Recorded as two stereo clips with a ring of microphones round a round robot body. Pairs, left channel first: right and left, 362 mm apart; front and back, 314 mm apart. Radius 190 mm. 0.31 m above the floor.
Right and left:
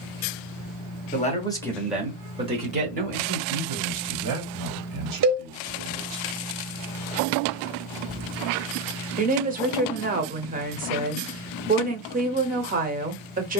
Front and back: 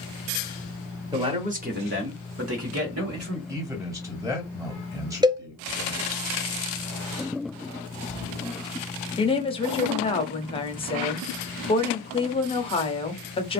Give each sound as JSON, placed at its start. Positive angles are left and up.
{"t": 1.1, "sound": "a man speaking", "azimuth_deg": -120, "distance_m": 1.0}
{"t": 3.5, "sound": "a man speaking", "azimuth_deg": 100, "distance_m": 1.9}
{"t": 5.2, "sound": "a cowbell", "azimuth_deg": 110, "distance_m": 0.9}
{"t": 9.2, "sound": "a woman speaking", "azimuth_deg": 55, "distance_m": 0.9}